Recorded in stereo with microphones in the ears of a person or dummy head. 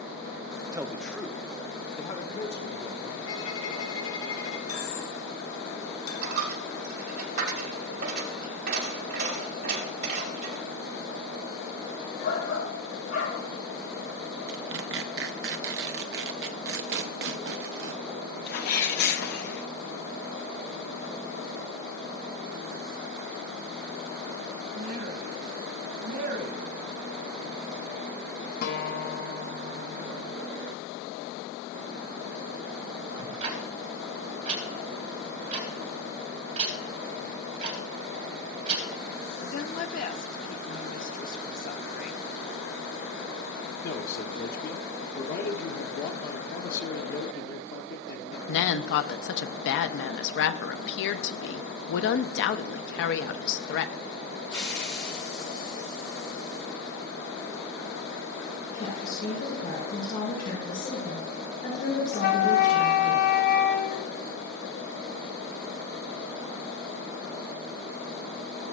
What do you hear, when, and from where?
0.7 s a man speaking: 20° right (ahead or behind), 0.5 m; by 3.1 s 40° left (ahead or behind), 2.0 m
3.2 s a violin: 75° left (ahead or behind), 1.8 m
4.7 s a dropped coin: 70° left (ahead or behind), 4.5 m
6.2 s a dropped coin: 65° right (ahead or behind), 2 m
12.2 s a shout: 75° left (ahead or behind), 2.5 m
14.5 s tearing paper: 70° right (ahead or behind), 0.6 m
18.5 s a sneeze: 55° left (ahead or behind), 1.2 m
24.7 s a woman speaking: 65° right (ahead or behind), 1.5 m
28.6 s a guitar: 60° left (ahead or behind), 0.6 m
33.1 s ticking: 45° right (ahead or behind), 2.5 m
39.4 s a woman speaking: 45° left (ahead or behind), 0.8 m
43.8 s a man speaking: 55° left (ahead or behind), 0.9 m
48.5 s a woman speaking: 65° left (ahead or behind), 0.7 m
54.5 s a hiss: 15° left (ahead or behind), 1.9 m
58.7 s a woman speaking: 45° left (ahead or behind), 4 m
62.1 s a flute: 60° left (ahead or behind), 0.6 m